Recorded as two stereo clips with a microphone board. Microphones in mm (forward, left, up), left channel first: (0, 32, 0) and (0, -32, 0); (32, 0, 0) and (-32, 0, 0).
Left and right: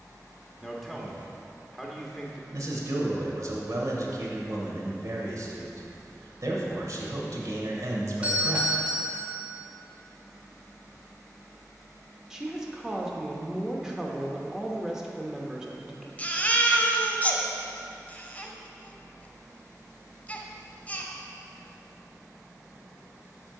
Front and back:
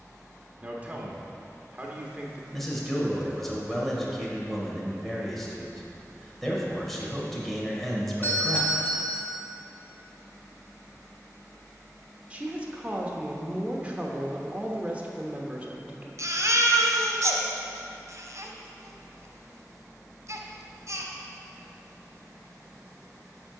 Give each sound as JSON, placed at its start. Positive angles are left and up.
{"t": 0.6, "sound": "a man speaking", "azimuth_deg": -175, "distance_m": 1.1}
{"t": 2.5, "sound": "a man speaking", "azimuth_deg": -85, "distance_m": 1.7}
{"t": 8.2, "sound": "a doorbell", "azimuth_deg": -30, "distance_m": 1.8}
{"t": 12.3, "sound": "a woman speaking", "azimuth_deg": -155, "distance_m": 1.0}
{"t": 16.2, "sound": "a baby crying", "azimuth_deg": 155, "distance_m": 1.1}